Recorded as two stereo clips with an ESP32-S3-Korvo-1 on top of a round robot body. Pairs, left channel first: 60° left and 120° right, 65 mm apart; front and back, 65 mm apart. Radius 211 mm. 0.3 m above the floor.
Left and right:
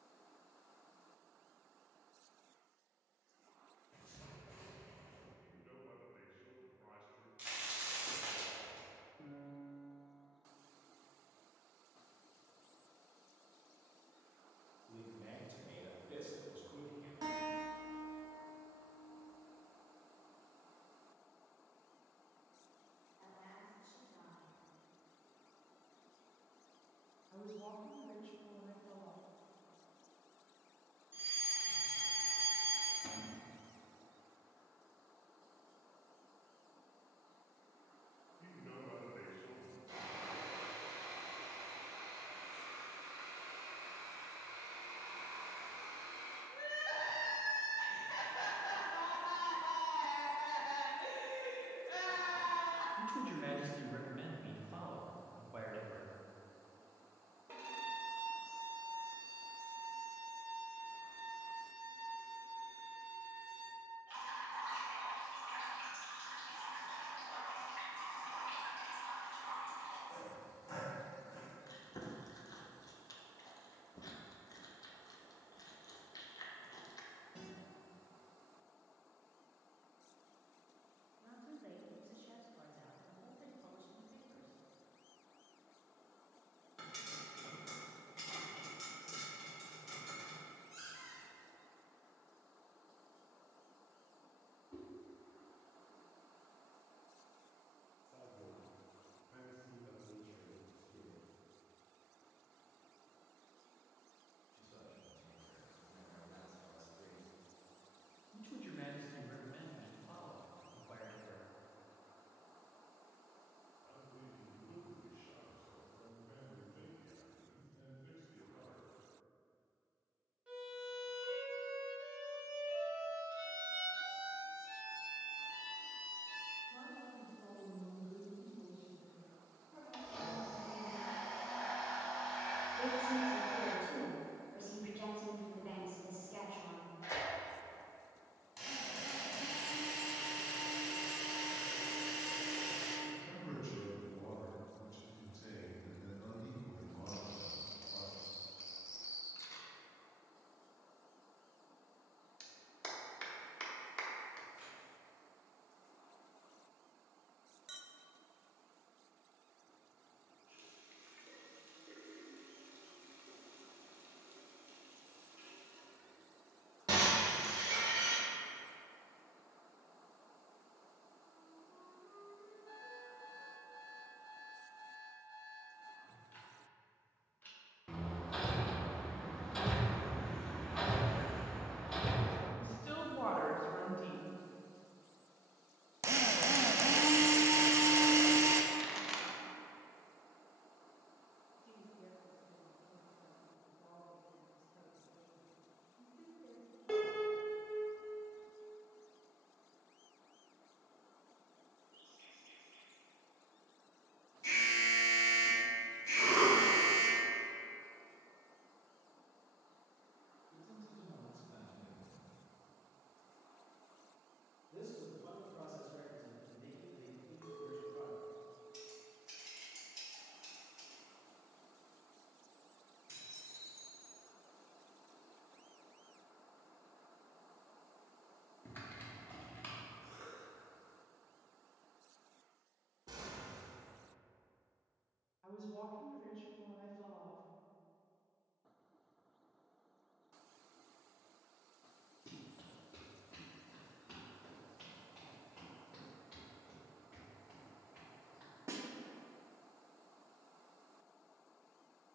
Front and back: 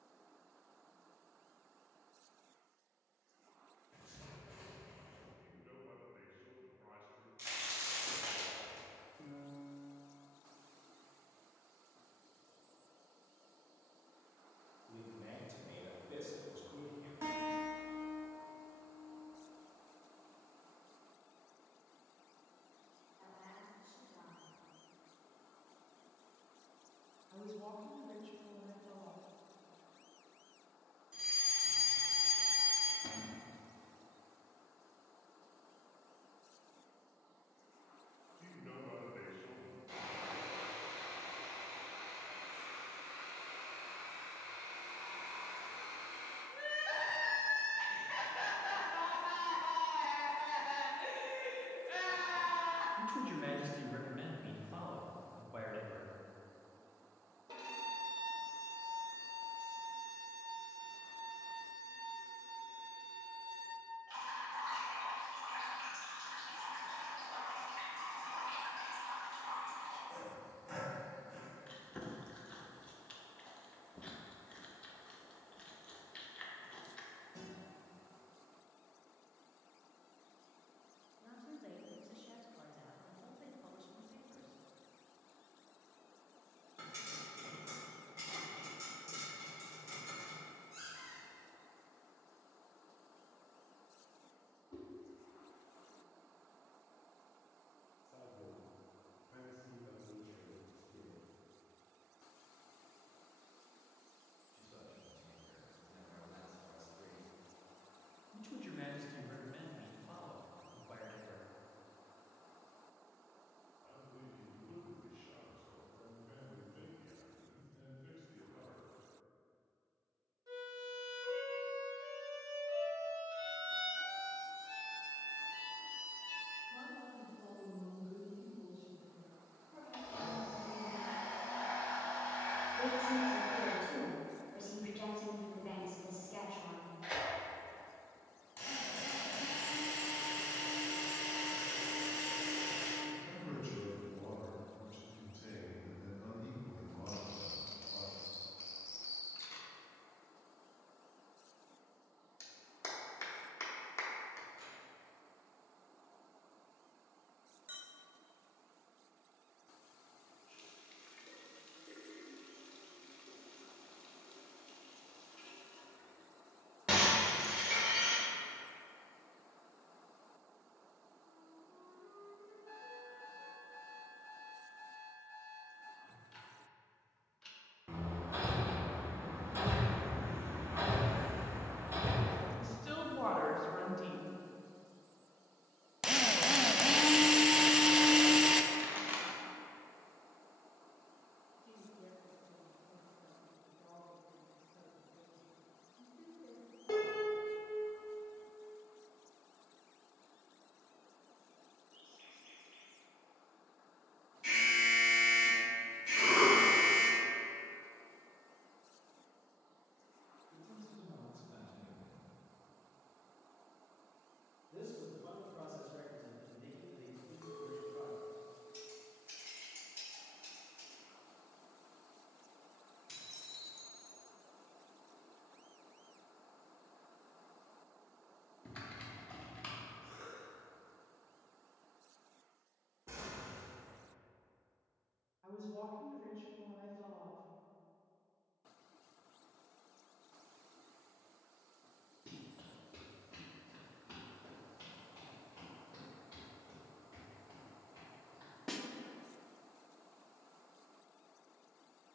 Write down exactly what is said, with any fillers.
With Meg to made a fist that was quick handled. At last she died. I was walking the ritual when I fell off. You know about the nation. Which would your majesty recommend me to follow? Inquired Edward. Not too late, leaves the chef's cards out, and the whole thing's published in the papers. Sadly, piracy of nature is extinct. Exceptional tamper, never allowed to us free. Which would your majesty recommend me to follow? Inquired Edward. I believe you deliberately shot yourself on the family fakey accident and fixed the apartment. Why not just follow among good people, Shifra? Perhaps you will find out. Great snakes are here, too. They're seen projecting from the banks of the Saskatchewan. The temperature of the water, which it contained, had been unequally modified by ice. Distilled waters run deep. Jean's careful setting the cornerstone so the dog won't get into his coat and wake him. He's too careful. The tentative amounts continuing. This was the final process requisite for the making of a completed commercial product. I was walking the ritual when I fell off.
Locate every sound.
3.9 s writing: 110° left, 1.6 m
5.4 s a man speaking: 175° right, 1.0 m
7.4 s a crack: 175° right, 1.3 m
9.2 s a piano: 90° left, 1.2 m
14.9 s a man speaking: 175° right, 1.3 m
17.2 s a guitar: 135° right, 0.8 m
23.2 s a woman speaking: 120° left, 1.9 m
27.3 s a woman speaking: 110° left, 0.9 m
31.1 s a fire alarm: 115° right, 2.0 m
33.0 s a cupboard door: 20° right, 0.6 m
38.4 s a man speaking: 95° left, 1.5 m
39.9 s sawing: 145° right, 0.5 m
46.5 s crying: 75° left, 0.5 m
53.0 s a man speaking: 155° right, 0.9 m
57.5 s a violin: straight behind, 0.7 m
64.1 s dripping: 175° left, 2.0 m
70.1 s sawing: 90° left, 1.3 m
71.7 s chewing: 70° left, 0.6 m
77.3 s a guitar: 165° left, 1.8 m
81.2 s a woman speaking: 110° right, 1.0 m
86.8 s a pop: 150° left, 1.7 m
90.7 s a squeak: 155° left, 2.0 m
94.7 s a whoosh: straight ahead, 0.8 m
98.0 s a man speaking: 15° right, 1.2 m
104.5 s a man speaking: 145° right, 1.5 m
108.3 s a man speaking: 75° left, 0.9 m
113.8 s a man speaking: 100° left, 1.8 m
120.5 s a violin: 165° left, 1.2 m
126.7 s a woman speaking: 175° left, 1.8 m
129.9 s a blender: 15° right, 1.0 m
132.8 s a woman speaking: 70° right, 1.1 m
137.0 s tearing paper: 105° left, 0.9 m
138.6 s a drill: 35° right, 1.6 m
143.1 s a man speaking: 60° left, 1.5 m
147.1 s cutlery clinking: 35° left, 0.6 m
152.4 s a clap: 10° right, 1.0 m
154.6 s keys jangling: 170° left, 1.0 m
157.7 s a clink: 170° left, 0.6 m
160.5 s a running tap: 70° right, 0.7 m
166.9 s breaking glass: 105° right, 0.8 m
171.2 s a flute: 155° left, 1.2 m
172.7 s an alarm clock: 50° left, 0.9 m
176.0 s ticking: 70° left, 0.9 m
177.9 s hammering: 140° left, 0.7 m
182.6 s a woman speaking: 95° left, 0.9 m
186.0 s a drill: 100° right, 0.5 m
188.7 s a pop: 160° left, 0.8 m
191.6 s a woman speaking: 25° left, 1.0 m
196.9 s a piano: 20° right, 0.8 m
201.9 s a bird: 120° right, 1.8 m
204.4 s an alarm: 100° left, 1.6 m
206.2 s a cough: 120° right, 1.6 m
210.5 s a man speaking: 135° right, 1.9 m
214.7 s a man speaking: 135° right, 1.6 m
217.4 s a clink: 5° left, 0.6 m
218.7 s scissors: 165° left, 1.6 m
223.1 s dishes clattering: 85° right, 1.0 m
228.7 s typing on a keyboard: 50° left, 1.0 m
230.0 s a cough: 140° right, 1.2 m
233.1 s an explosion: 130° right, 0.5 m
235.4 s a woman speaking: 140° left, 1.7 m
242.3 s running footsteps: 110° left, 1.6 m; by 248.5 s 175° left, 3.5 m
248.7 s a snare drum: 85° right, 0.6 m